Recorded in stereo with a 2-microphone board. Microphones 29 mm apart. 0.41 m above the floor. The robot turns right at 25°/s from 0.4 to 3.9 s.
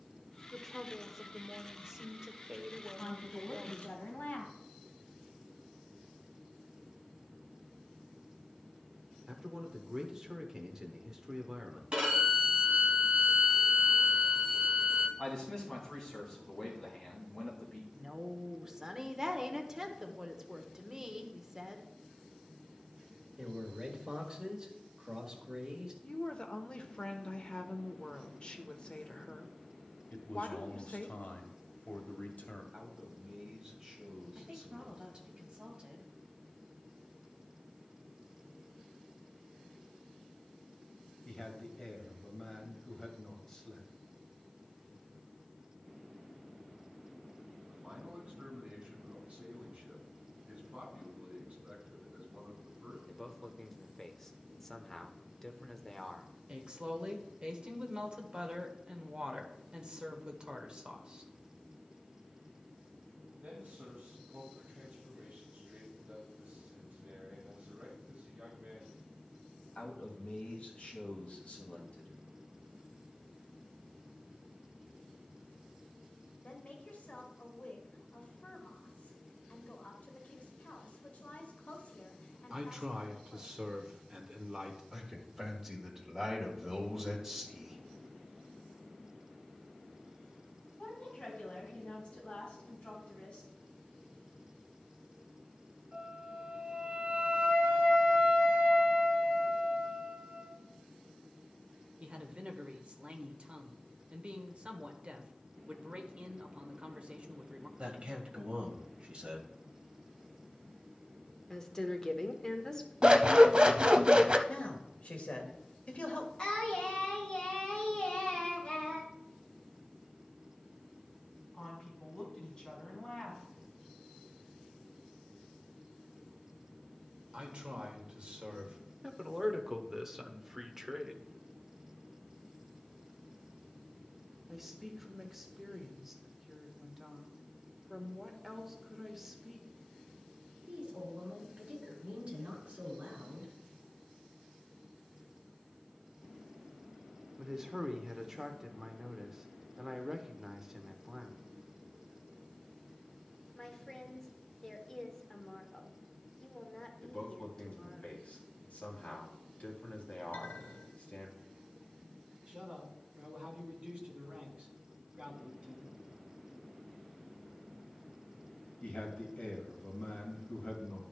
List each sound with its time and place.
0.5 s a woman speaking: 175° left, 0.9 m; by 4.0 s 100° right, 0.9 m
3.0 s a woman speaking: 50° left (ahead or behind), 2.5 m; by 4.5 s 60° left (ahead or behind), 2.5 m
9.3 s a man speaking: 15° right (ahead or behind), 0.9 m
11.9 s a violin: 30° right (ahead or behind), 3.5 m
15.2 s a man speaking: 15° left (ahead or behind), 3 m
17.9 s a woman speaking: 15° right (ahead or behind), 0.9 m
23.4 s a man speaking: 20° right (ahead or behind), 1.3 m
26.0 s a woman speaking: 35° left (ahead or behind), 0.9 m
30.1 s a man speaking: 60° left (ahead or behind), 1.5 m
32.7 s a man speaking: 15° right (ahead or behind), 2.5 m
34.4 s a woman speaking: 35° right (ahead or behind), 2 m
41.2 s a man speaking: 20° left (ahead or behind), 1.8 m
47.7 s a man speaking: 40° right (ahead or behind), 4.5 m
53.1 s a man speaking: 10° left (ahead or behind), 0.8 m
56.5 s a woman speaking: 30° right (ahead or behind), 1.4 m
63.4 s a man speaking: 45° right (ahead or behind), 2 m
69.8 s a man speaking: 40° left (ahead or behind), 2.5 m
76.4 s a woman speaking: 50° left (ahead or behind), 1.9 m
82.5 s a man speaking: 20° right (ahead or behind), 0.8 m
84.9 s a man speaking: 15° right (ahead or behind), 1.6 m
90.8 s a woman speaking: 30° left (ahead or behind), 3.5 m
95.9 s a flute: 60° right (ahead or behind), 3 m
102.0 s a man speaking: 40° right (ahead or behind), 1.1 m
107.8 s a man speaking: 35° right (ahead or behind), 1.7 m
111.5 s a woman speaking: 20° left (ahead or behind), 0.9 m
113.0 s scissors: 35° right (ahead or behind), 0.6 m
114.5 s a man speaking: 45° left (ahead or behind), 1.7 m
116.4 s singing: 25° left (ahead or behind), 2.5 m
121.5 s a woman speaking: 20° left (ahead or behind), 3.5 m
127.3 s a man speaking: 40° right (ahead or behind), 1.6 m
129.0 s a man speaking: 15° right (ahead or behind), 0.8 m
134.5 s a woman speaking: 5° right (ahead or behind), 1.2 m
140.7 s a woman speaking: 35° right (ahead or behind), 4.5 m
147.4 s a man speaking: 15° right (ahead or behind), 0.9 m
153.6 s a woman speaking: 20° left (ahead or behind), 1.0 m
157.0 s a man speaking: 50° left (ahead or behind), 2.5 m
160.3 s a clink: 65° left (ahead or behind), 1.7 m
162.5 s a man speaking: 35° right (ahead or behind), 3.5 m
168.8 s a man speaking: 40° left (ahead or behind), 2.5 m